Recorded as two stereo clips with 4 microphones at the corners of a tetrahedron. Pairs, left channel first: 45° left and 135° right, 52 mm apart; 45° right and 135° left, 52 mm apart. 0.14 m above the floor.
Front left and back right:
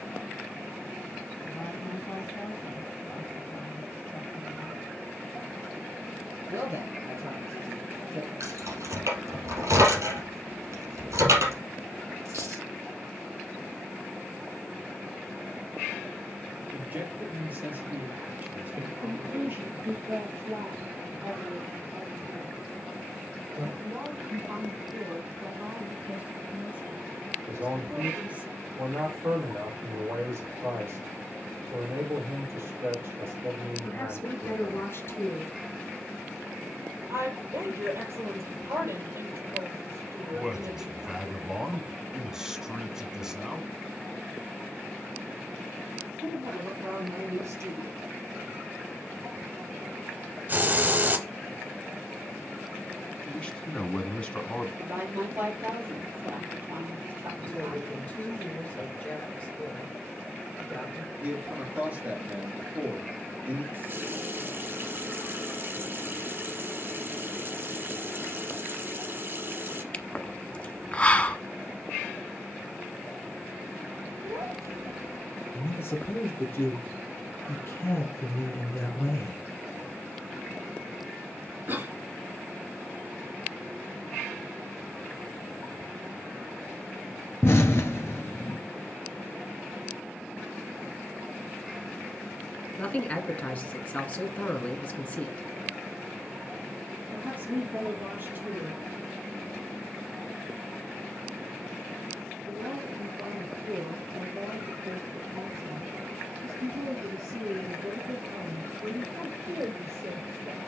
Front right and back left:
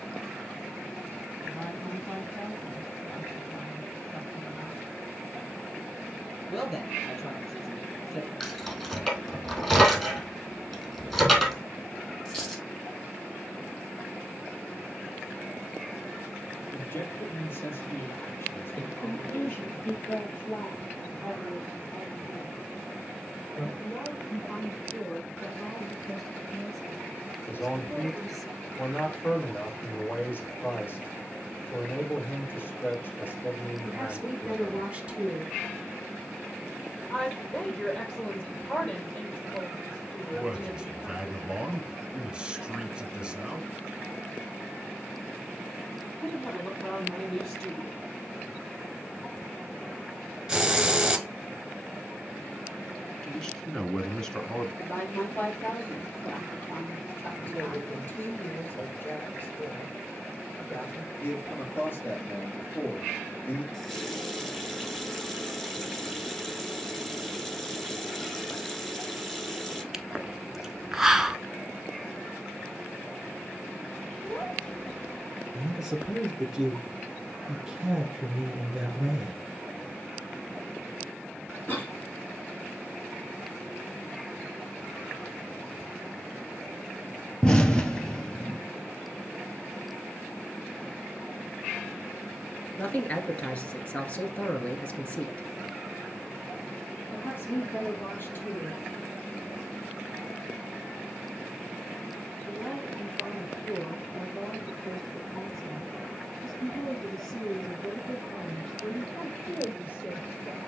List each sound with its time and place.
1.4 s a woman speaking: 15° left, 3 m
6.5 s a man speaking: 125° right, 4 m
8.4 s keys jangling: 125° right, 3 m
12.2 s a dropped coin: 120° right, 4 m
16.6 s a man speaking: 80° right, 3 m
18.8 s a woman speaking: 105° right, 3.5 m
23.8 s a woman speaking: 130° right, 1.7 m
27.5 s a man speaking: 95° right, 4 m
33.8 s a woman speaking: 70° left, 2.5 m
37.1 s a woman speaking: 105° right, 4.5 m
40.3 s a man speaking: 165° left, 1.3 m
46.2 s a woman speaking: 120° right, 4.5 m
50.5 s a hiss: 155° right, 1.2 m
53.2 s a man speaking: 20° left, 1.1 m
54.8 s a woman speaking: 85° right, 3.5 m
57.4 s a woman speaking: 5° right, 2.5 m
61.2 s a man speaking: 80° right, 2.5 m
63.7 s a running tap: 130° right, 1.2 m
69.9 s a pop: 65° left, 0.8 m
74.2 s a child speaking: 120° right, 2.5 m
75.5 s a man speaking: 55° left, 1.5 m
81.7 s a cough: 90° right, 3.5 m
87.4 s an explosion: 25° left, 1.4 m
92.8 s a man speaking: straight ahead, 1.6 m
97.1 s a woman speaking: 85° right, 4 m
102.5 s a woman speaking: 125° right, 3.5 m
109.2 s a woman speaking: 100° right, 4.5 m